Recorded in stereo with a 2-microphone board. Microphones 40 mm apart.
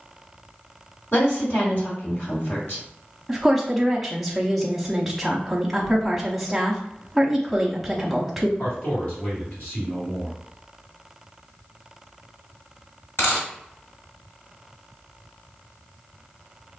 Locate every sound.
1.1 s a woman speaking: 60° left (ahead or behind), 1.7 m
3.3 s a woman speaking: centre (ahead or behind), 0.8 m
8.6 s a man speaking: 55° left (ahead or behind), 2.0 m
13.2 s a dropped coin: 90° left, 1.7 m